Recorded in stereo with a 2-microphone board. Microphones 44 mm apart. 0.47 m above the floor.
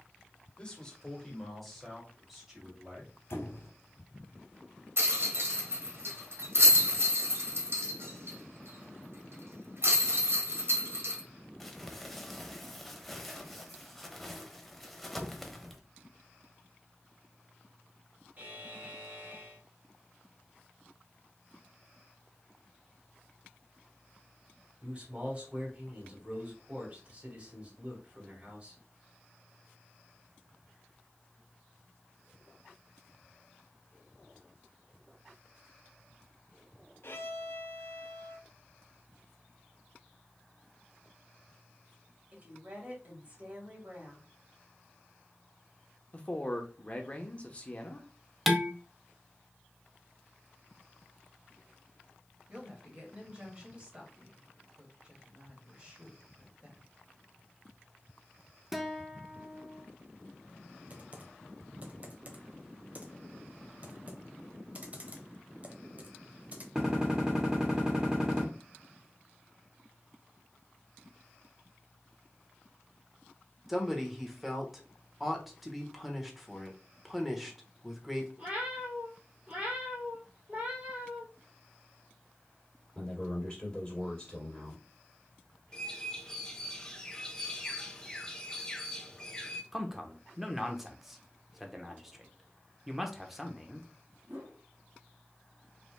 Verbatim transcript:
This was forty miles south of Stewart Lake. Through small square kingdoms of rose quartz, the citizens looked from their houses. If you read it in Stanley Brown. The Four Red Rains of Siena. You'll have to get an injunction to stop you. Somebody he felt ought to be punished for it, punished with great meow, meow, meow. I never understood those words till now. Come, come, no nonsense, said the magistrate. You must have some name.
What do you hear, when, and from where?
0.6 s a man speaking: 25° left (ahead or behind), 1.6 m; by 3.1 s 10° right (ahead or behind), 2.5 m
3.3 s a squeak: 70° left (ahead or behind), 0.9 m
5.0 s a rattle: 65° right (ahead or behind), 0.9 m
11.6 s crumpling: 5° left (ahead or behind), 0.7 m
18.4 s a buzzer: 35° right (ahead or behind), 1.4 m
24.8 s a man speaking: 30° right (ahead or behind), 2.5 m
30.9 s whispering: 15° left (ahead or behind), 0.7 m
37.0 s a violin: 60° left (ahead or behind), 0.8 m
42.3 s a woman speaking: 40° right (ahead or behind), 2 m
46.1 s a man speaking: 30° left (ahead or behind), 0.8 m
48.5 s dishes clattering: centre (ahead or behind), 0.8 m
52.5 s a woman speaking: 25° right (ahead or behind), 2 m
58.7 s a guitar: centre (ahead or behind), 0.6 m
60.9 s typing on a keyboard: 35° right (ahead or behind), 0.9 m
66.8 s a gunshot: 15° right (ahead or behind), 1.4 m
73.7 s a man speaking: 5° right (ahead or behind), 1.1 m
78.4 s a cat meowing: 30° right (ahead or behind), 2.5 m
83.0 s a man speaking: 15° left (ahead or behind), 2 m
85.7 s a bird: 20° left (ahead or behind), 0.7 m
89.7 s a man speaking: 5° right (ahead or behind), 0.8 m
94.3 s a whoosh: 40° right (ahead or behind), 2.5 m